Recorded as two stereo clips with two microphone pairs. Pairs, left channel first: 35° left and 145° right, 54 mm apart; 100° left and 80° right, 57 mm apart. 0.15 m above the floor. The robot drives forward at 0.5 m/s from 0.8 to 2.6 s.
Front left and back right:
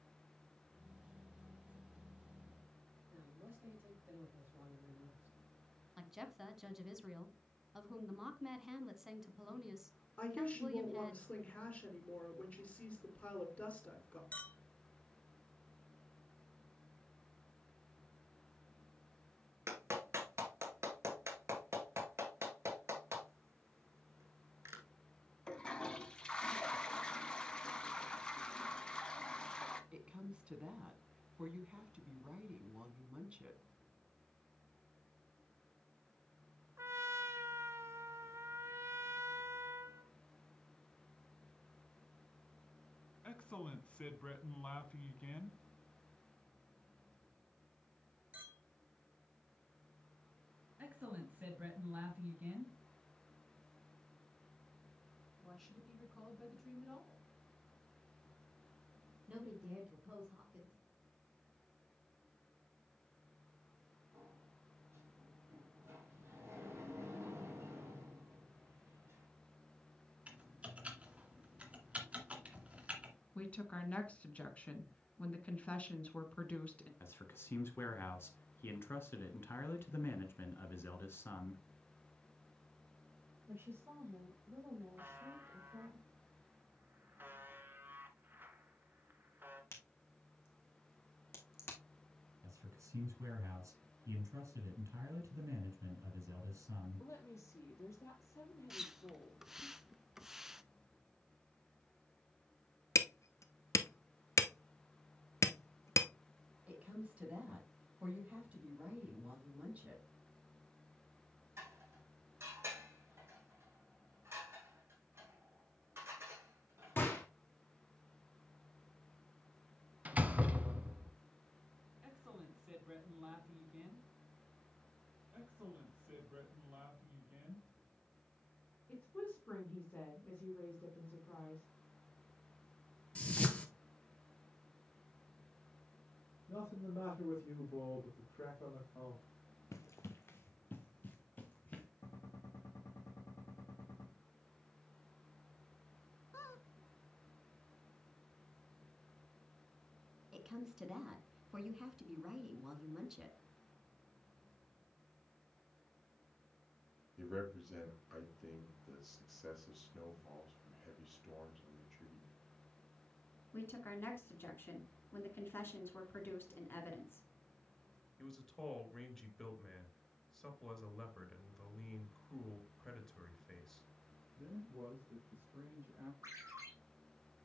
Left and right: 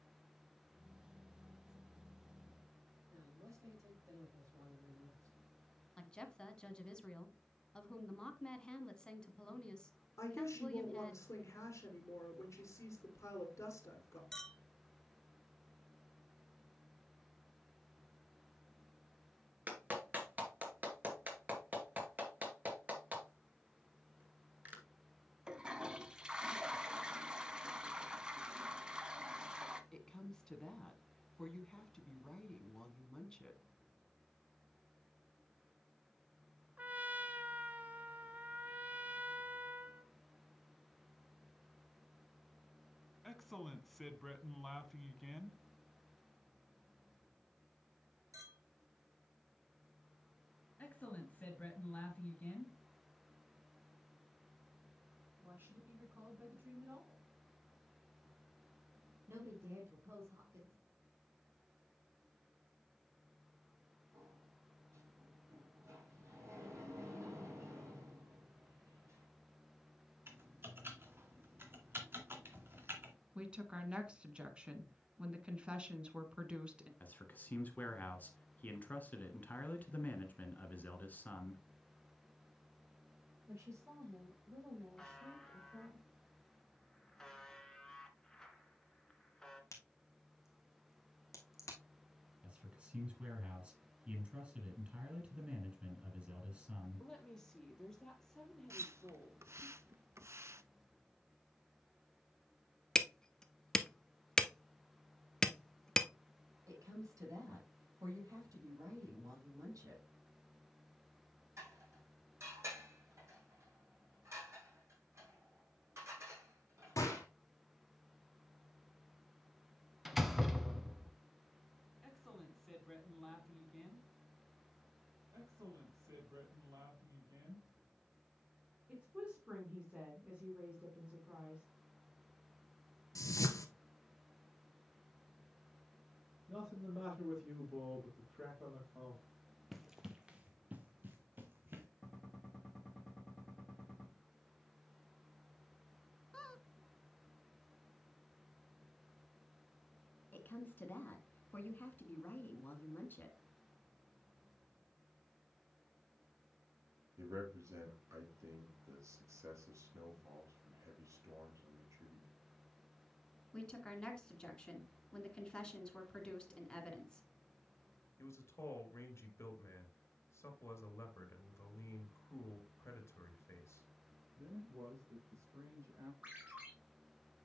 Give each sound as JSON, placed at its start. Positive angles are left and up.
{"t": 3.1, "sound": "a man speaking", "azimuth_deg": -95, "distance_m": 5.5}
{"t": 6.0, "sound": "a woman speaking", "azimuth_deg": 150, "distance_m": 1.1}
{"t": 10.2, "sound": "a woman speaking", "azimuth_deg": 90, "distance_m": 2.5}
{"t": 14.3, "sound": "a clink", "azimuth_deg": 35, "distance_m": 0.8}
{"t": 19.7, "sound": "a clap", "azimuth_deg": -130, "distance_m": 2.0}
{"t": 25.5, "sound": "a toilet flushing", "azimuth_deg": -25, "distance_m": 0.8}
{"t": 29.9, "sound": "a woman speaking", "azimuth_deg": 170, "distance_m": 1.3}
{"t": 36.8, "sound": "a trumpet", "azimuth_deg": -135, "distance_m": 0.6}
{"t": 43.2, "sound": "a man speaking", "azimuth_deg": 15, "distance_m": 1.1}
{"t": 48.3, "sound": "a clink", "azimuth_deg": -85, "distance_m": 6.0}
{"t": 50.8, "sound": "a man speaking", "azimuth_deg": 165, "distance_m": 2.0}
{"t": 55.4, "sound": "a woman speaking", "azimuth_deg": -55, "distance_m": 2.0}
{"t": 59.3, "sound": "a woman speaking", "azimuth_deg": -85, "distance_m": 2.5}
{"t": 64.1, "sound": "a sliding door", "azimuth_deg": -110, "distance_m": 4.0}
{"t": 70.3, "sound": "typing on a keyboard", "azimuth_deg": -95, "distance_m": 2.0}
{"t": 73.3, "sound": "a woman speaking", "azimuth_deg": -15, "distance_m": 1.5}
{"t": 77.0, "sound": "a man speaking", "azimuth_deg": 55, "distance_m": 1.5}
{"t": 83.5, "sound": "a woman speaking", "azimuth_deg": -105, "distance_m": 4.0}
{"t": 85.0, "sound": "a buzzer", "azimuth_deg": -175, "distance_m": 1.6}
{"t": 89.7, "sound": "a crack", "azimuth_deg": 75, "distance_m": 1.8}
{"t": 92.4, "sound": "a man speaking", "azimuth_deg": -145, "distance_m": 5.5}
{"t": 97.0, "sound": "a woman speaking", "azimuth_deg": 25, "distance_m": 3.0}
{"t": 98.7, "sound": "a splash", "azimuth_deg": -70, "distance_m": 0.5}
{"t": 103.0, "sound": "hammering", "azimuth_deg": 25, "distance_m": 0.7}
{"t": 106.7, "sound": "a woman speaking", "azimuth_deg": -80, "distance_m": 6.0}
{"t": 111.6, "sound": "dishes clattering", "azimuth_deg": -110, "distance_m": 4.5}
{"t": 117.0, "sound": "a gunshot", "azimuth_deg": 80, "distance_m": 2.5}
{"t": 120.0, "sound": "a door slam", "azimuth_deg": -160, "distance_m": 1.0}
{"t": 122.0, "sound": "a man speaking", "azimuth_deg": -175, "distance_m": 1.7}
{"t": 125.3, "sound": "a man speaking", "azimuth_deg": -85, "distance_m": 6.0}
{"t": 128.9, "sound": "a woman speaking", "azimuth_deg": -15, "distance_m": 2.0}
{"t": 133.2, "sound": "a whoosh", "azimuth_deg": 100, "distance_m": 1.1}
{"t": 136.5, "sound": "a man speaking", "azimuth_deg": 10, "distance_m": 3.5}
{"t": 139.7, "sound": "running footsteps", "azimuth_deg": 15, "distance_m": 0.8}
{"t": 142.0, "sound": "a gunshot", "azimuth_deg": 15, "distance_m": 3.0}
{"t": 146.3, "sound": "a squeak", "azimuth_deg": 30, "distance_m": 0.5}
{"t": 150.3, "sound": "a woman speaking", "azimuth_deg": 140, "distance_m": 1.7}
{"t": 157.2, "sound": "a man speaking", "azimuth_deg": -55, "distance_m": 3.0}
{"t": 163.5, "sound": "a woman speaking", "azimuth_deg": 35, "distance_m": 2.0}
{"t": 168.2, "sound": "a man speaking", "azimuth_deg": 115, "distance_m": 2.0}
{"t": 174.4, "sound": "a man speaking", "azimuth_deg": -100, "distance_m": 3.5}
{"t": 176.2, "sound": "a ringtone", "azimuth_deg": -140, "distance_m": 4.5}